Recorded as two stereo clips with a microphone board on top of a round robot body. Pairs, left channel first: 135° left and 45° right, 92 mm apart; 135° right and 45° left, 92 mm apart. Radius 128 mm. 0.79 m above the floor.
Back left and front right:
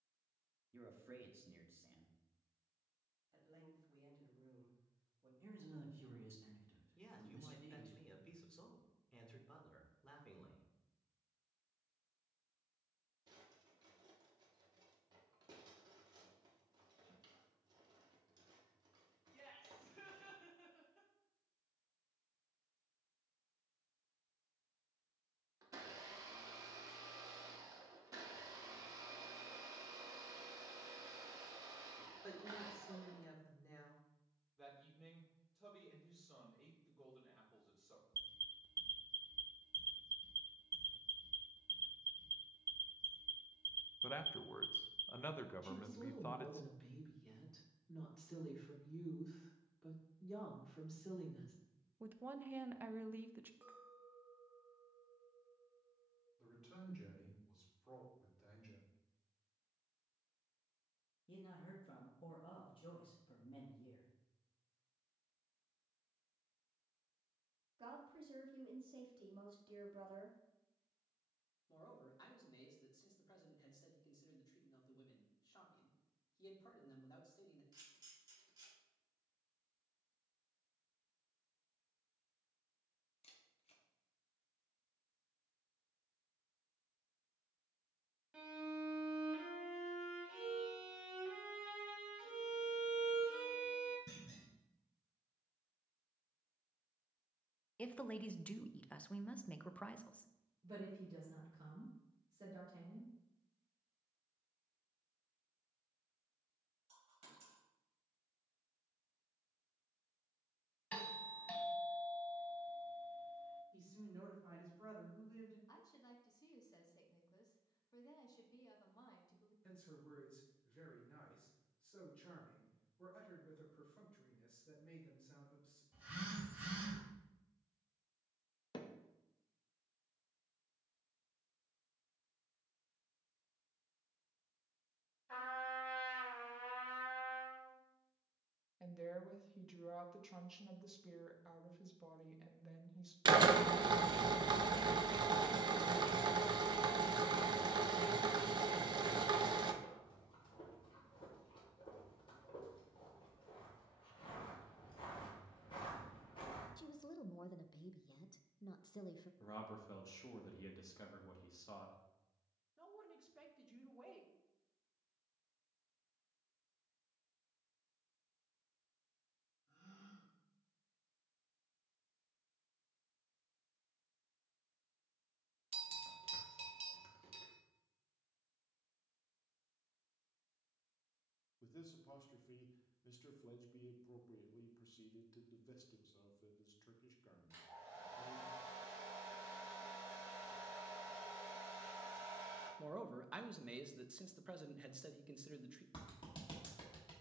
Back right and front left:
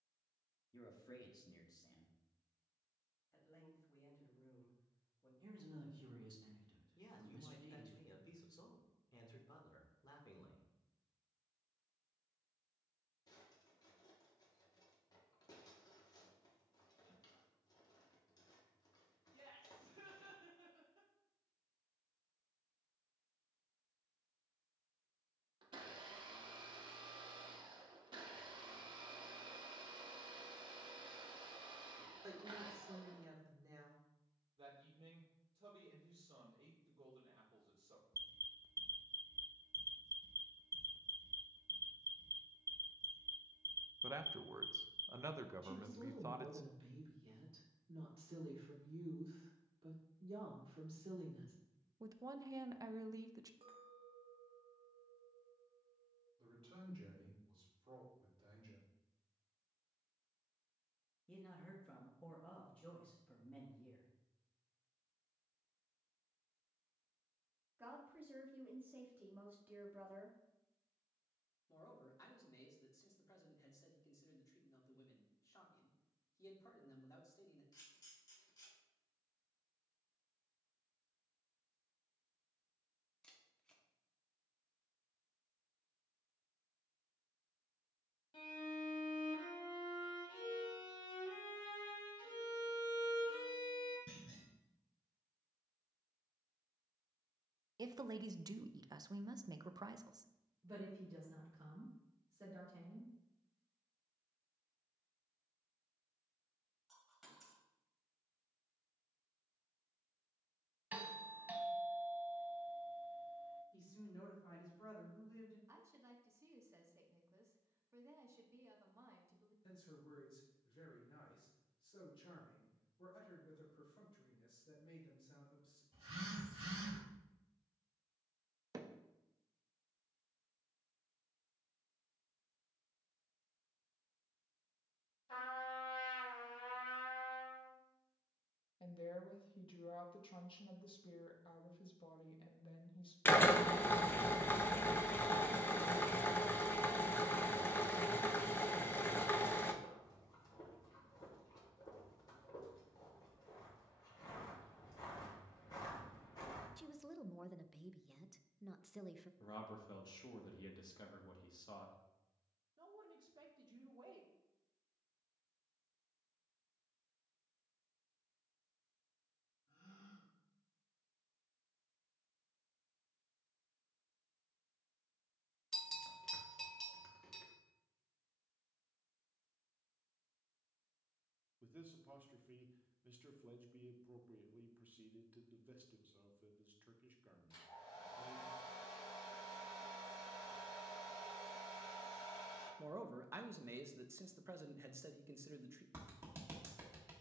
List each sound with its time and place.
0.7 s a man speaking: 105° right, 1.3 m
3.3 s a man speaking: 80° right, 2.5 m
5.4 s a man speaking: 15° left, 1.8 m
7.0 s a man speaking: 145° right, 1.4 m
13.3 s a drawer: 90° right, 1.1 m
19.3 s laughter: 55° left, 2 m
25.6 s a blender: 10° left, 0.9 m
32.2 s a woman speaking: 80° left, 1.4 m
34.6 s a man speaking: 45° left, 2.5 m
38.1 s an alarm: 5° right, 0.8 m
44.0 s a man speaking: 80° left, 0.6 m
45.6 s a woman speaking: 50° left, 2 m
52.0 s a woman speaking: 20° left, 0.6 m
53.6 s a clink: 30° left, 0.5 m
56.4 s a man speaking: 40° left, 2 m
61.3 s a man speaking: 150° left, 1.1 m
67.8 s a woman speaking: 25° right, 1.7 m
71.7 s a man speaking: 175° left, 1.6 m
77.7 s a camera shutter: 90° right, 2.5 m
83.2 s a camera shutter: 145° left, 0.8 m
88.3 s a violin: 120° right, 1.4 m
94.1 s a clunk: 165° right, 0.7 m
97.8 s a woman speaking: 65° left, 0.6 m
100.6 s a woman speaking: 10° right, 2.5 m
106.9 s a dropped coin: 45° right, 2 m
110.9 s a doorbell: 85° left, 1.4 m
113.7 s a woman speaking: 90° right, 2.5 m
115.7 s a woman speaking: 95° left, 1.3 m
119.6 s a man speaking: 145° right, 3 m
125.9 s a phone buzzing: 25° left, 2 m
128.7 s hammering: 95° left, 0.5 m
135.3 s a trumpet: 150° right, 3 m
138.8 s a woman speaking: 130° right, 1.1 m
143.2 s a drill: 70° right, 0.6 m
149.8 s breathing: 175° left, 1.2 m
156.8 s a woman speaking: 130° left, 0.5 m
159.4 s a man speaking: 175° right, 1.1 m
162.8 s a man speaking: 35° left, 1.4 m
169.7 s a gasp: 165° right, 3.5 m
175.7 s a bell: 50° right, 0.9 m
181.6 s a man speaking: 105° left, 1.1 m
187.5 s a hair dryer: 105° right, 3 m
192.8 s a man speaking: 25° left, 0.7 m
195.9 s a clap: 105° left, 1.4 m